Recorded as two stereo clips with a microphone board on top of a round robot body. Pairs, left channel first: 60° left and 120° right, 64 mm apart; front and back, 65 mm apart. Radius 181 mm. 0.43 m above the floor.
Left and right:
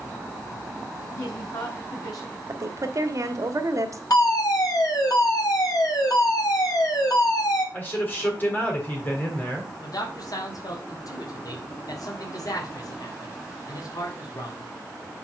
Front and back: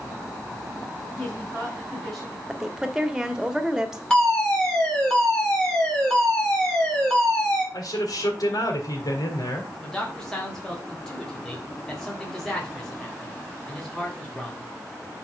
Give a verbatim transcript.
But they put their hands over her lips. I should have shooked him out if he'd been in there. Well, Doctor Silence felt intuitively that something disastrous had happened, and his heart was wrung.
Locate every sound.
1.1 s a woman speaking: 85° left, 6 m
2.5 s a woman speaking: 105° right, 1.9 m
4.1 s a fire alarm: 80° left, 6 m
7.7 s a man speaking: 5° right, 3 m
9.8 s a man speaking: 80° left, 3.5 m